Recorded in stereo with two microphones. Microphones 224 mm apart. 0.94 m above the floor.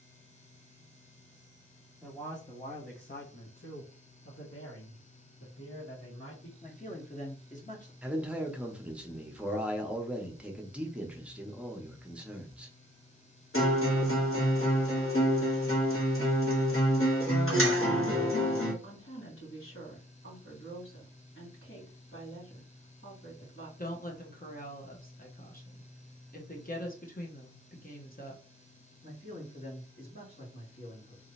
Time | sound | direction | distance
2.0 | a man speaking | 10° left (ahead or behind) | 1.0 m
6.6 | a man speaking | 35° left (ahead or behind) | 1.3 m
8.0 | a man speaking | 5° right (ahead or behind) | 0.9 m
13.5 | a guitar | 70° left (ahead or behind) | 1.4 m
18.8 | a woman speaking | 70° left (ahead or behind) | 3 m
23.8 | a woman speaking | 40° left (ahead or behind) | 0.9 m
29.0 | a man speaking | 70° left (ahead or behind) | 2.5 m